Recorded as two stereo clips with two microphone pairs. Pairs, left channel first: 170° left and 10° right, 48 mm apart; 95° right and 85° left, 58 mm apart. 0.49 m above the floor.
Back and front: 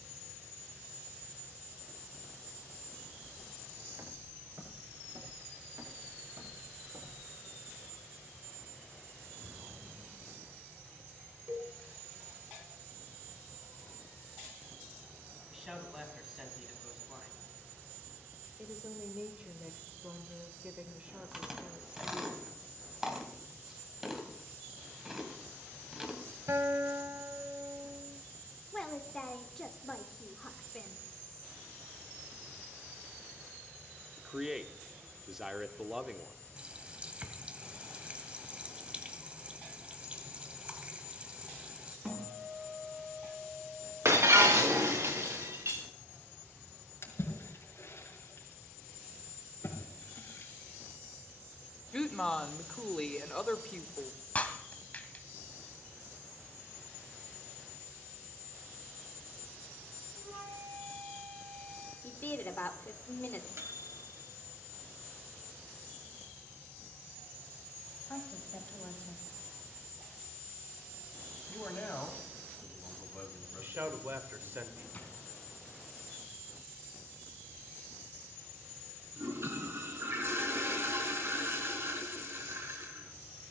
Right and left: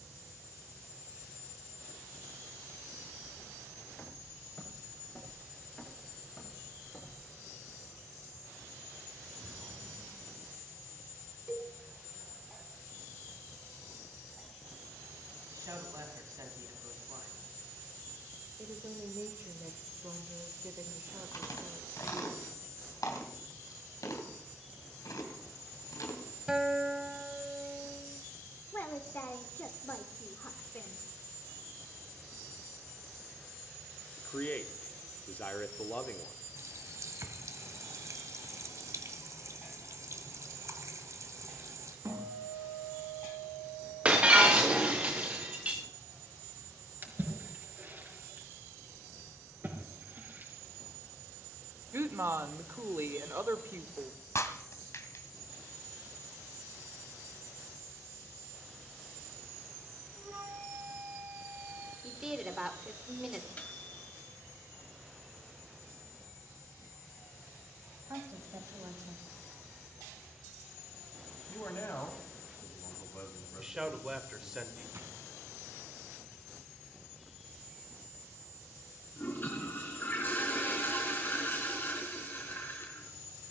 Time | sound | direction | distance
3.2 | footsteps | 50° right | 9 m
9.4 | an explosion | 15° left | 8.5 m
11.5 | a cowbell | 20° left | 1.7 m
15.5 | a man speaking | 70° left | 4.5 m
18.6 | a woman speaking | 50° left | 1.3 m
21.3 | chewing | 90° right | 3 m
26.5 | a guitar | 5° left | 1.1 m
28.7 | a woman speaking | 120° right | 1.1 m
34.2 | a man speaking | 90° right | 0.9 m
36.6 | a running tap | 55° left | 1.6 m
42.0 | a guitar | 60° left | 5 m
44.0 | breaking glass | 15° left | 4 m
47.0 | a splash | 135° left | 4 m
51.9 | a woman speaking | 100° left | 1.0 m
54.4 | breaking glass | 135° right | 1.5 m
60.1 | a flute | 20° left | 10 m
62.0 | a woman speaking | 155° left | 1.7 m
63.6 | a microwave | 35° right | 2.5 m
68.1 | a woman speaking | 105° left | 3.5 m
71.5 | a man speaking | 140° right | 3.5 m
73.6 | a man speaking | 5° left | 1.7 m
74.9 | a drawer | 115° left | 3 m
79.2 | a toilet flushing | 40° right | 4 m